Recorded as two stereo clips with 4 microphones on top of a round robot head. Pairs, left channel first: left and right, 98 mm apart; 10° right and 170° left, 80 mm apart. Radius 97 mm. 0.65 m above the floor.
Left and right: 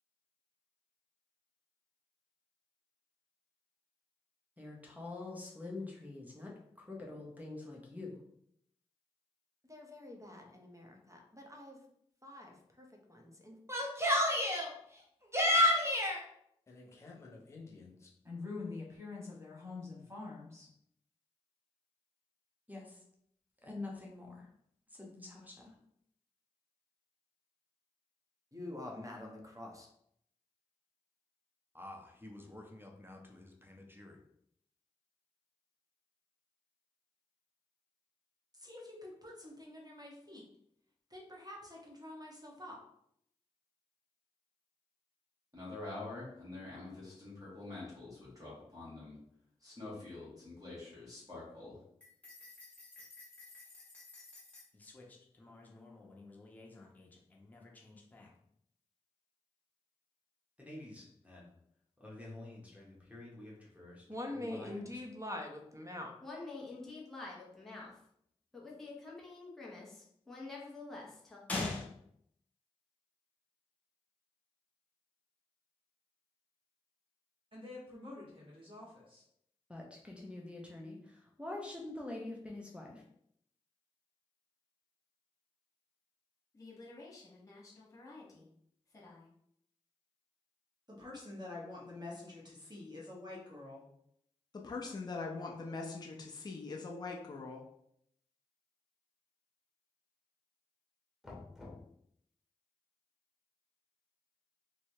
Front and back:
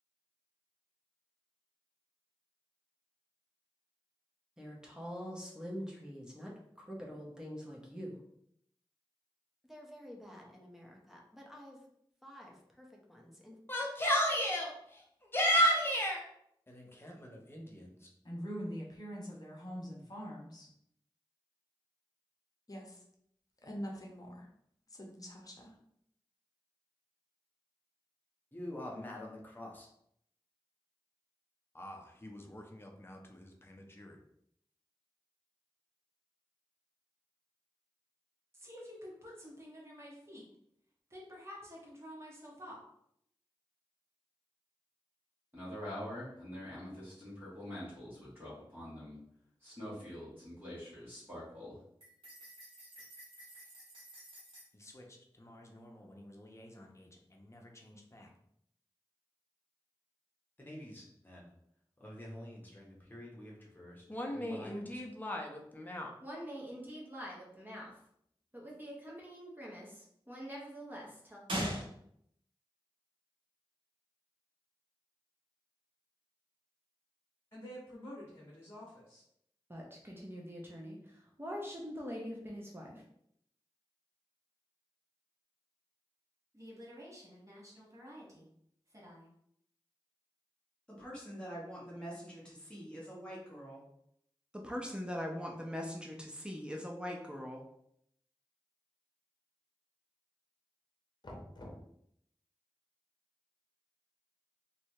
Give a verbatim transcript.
They're tall, slim trees, not crooked old things like you. They're very bad in America, but I've five perfect ones in. I'll kill you! Get out here! An encampment of Indians. And ruin the appearance of their homes and farms. Yes, and nothing more, said Natasha. You are mad on the cross. Ah, he was working up now to his panegyric. See if you could put something under my feet. Then perhaps I can draw myself up. Another hour, and their amethyst and purple mantles would drop upon them. Snowfields and glaciers sparkle. He switched to Mars Normal when he was a liaison agent and never changed back. The Navy's mad. Of the Hellenes during the period we have traversed. One may indeed lie with the mouth. One may indeed lie with the mouth. But with the accompanying grimace, one nevertheless tells. And they have promoted him at his office. But, continued the attorney, why shouldn't the lady have been his wife? The obliteration of national variety, said I. The person that I want the messenger to see is a white girl. The person that I want the messenger to see is a white girl.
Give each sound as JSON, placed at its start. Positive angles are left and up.
{"t": 4.6, "sound": "a woman speaking", "azimuth_deg": -125, "distance_m": 0.8}
{"t": 9.6, "sound": "a woman speaking", "azimuth_deg": -105, "distance_m": 0.7}
{"t": 13.7, "sound": "a shout", "azimuth_deg": -50, "distance_m": 0.6}
{"t": 16.7, "sound": "a man speaking", "azimuth_deg": 40, "distance_m": 0.9}
{"t": 18.2, "sound": "a woman speaking", "azimuth_deg": -35, "distance_m": 1.2}
{"t": 22.7, "sound": "a woman speaking", "azimuth_deg": -20, "distance_m": 0.8}
{"t": 28.5, "sound": "a man speaking", "azimuth_deg": -60, "distance_m": 0.8}
{"t": 31.8, "sound": "a man speaking", "azimuth_deg": -40, "distance_m": 0.6}
{"t": 38.5, "sound": "a woman speaking", "azimuth_deg": -135, "distance_m": 1.0}
{"t": 45.5, "sound": "a man speaking", "azimuth_deg": -130, "distance_m": 1.6}
{"t": 52.0, "sound": "cutlery clinking", "azimuth_deg": 165, "distance_m": 1.5}
{"t": 54.7, "sound": "a man speaking", "azimuth_deg": 25, "distance_m": 0.7}
{"t": 60.6, "sound": "a man speaking", "azimuth_deg": -30, "distance_m": 1.1}
{"t": 64.1, "sound": "a woman speaking", "azimuth_deg": -60, "distance_m": 0.6}
{"t": 66.2, "sound": "a woman speaking", "azimuth_deg": 175, "distance_m": 1.0}
{"t": 71.5, "sound": "a gunshot", "azimuth_deg": 165, "distance_m": 0.8}
{"t": 77.5, "sound": "a woman speaking", "azimuth_deg": -65, "distance_m": 1.4}
{"t": 79.7, "sound": "a woman speaking", "azimuth_deg": -160, "distance_m": 0.6}
{"t": 86.5, "sound": "a woman speaking", "azimuth_deg": 135, "distance_m": 1.6}
{"t": 90.9, "sound": "a woman speaking", "azimuth_deg": -80, "distance_m": 1.3}
{"t": 94.5, "sound": "a woman speaking", "azimuth_deg": 100, "distance_m": 0.6}
{"t": 101.2, "sound": "knocking", "azimuth_deg": -5, "distance_m": 0.7}